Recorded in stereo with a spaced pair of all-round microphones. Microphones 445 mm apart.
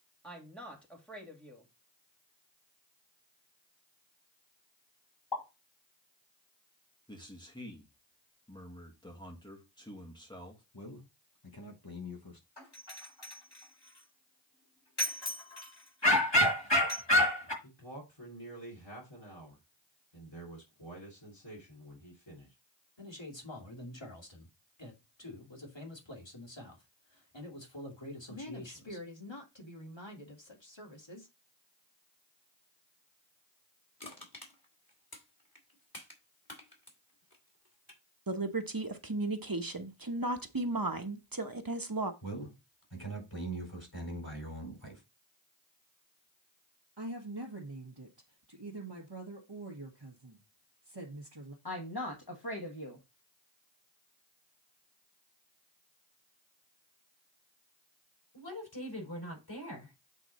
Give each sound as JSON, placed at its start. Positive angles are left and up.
{"t": 0.2, "sound": "a woman speaking", "side_deg": 5, "distance_m": 2.5}
{"t": 5.3, "sound": "a pop", "side_deg": 65, "distance_m": 2.5}
{"t": 7.1, "sound": "a man speaking", "side_deg": 10, "distance_m": 1.9}
{"t": 10.7, "sound": "a man speaking", "side_deg": 50, "distance_m": 1.3}
{"t": 12.6, "sound": "a doorbell", "side_deg": 60, "distance_m": 5.0}
{"t": 16.0, "sound": "a dog barking", "side_deg": 70, "distance_m": 4.0}
{"t": 17.6, "sound": "a man speaking", "side_deg": 80, "distance_m": 3.0}
{"t": 23.0, "sound": "a man speaking", "side_deg": 75, "distance_m": 2.5}
{"t": 28.3, "sound": "a woman speaking", "side_deg": 80, "distance_m": 2.0}
{"t": 34.0, "sound": "crushing", "side_deg": 50, "distance_m": 2.5}
{"t": 38.3, "sound": "a woman speaking", "side_deg": -50, "distance_m": 0.9}
{"t": 42.2, "sound": "a man speaking", "side_deg": 50, "distance_m": 4.5}
{"t": 47.0, "sound": "a woman speaking", "side_deg": -70, "distance_m": 1.5}
{"t": 51.6, "sound": "a woman speaking", "side_deg": 55, "distance_m": 1.4}
{"t": 58.3, "sound": "a woman speaking", "side_deg": 55, "distance_m": 5.0}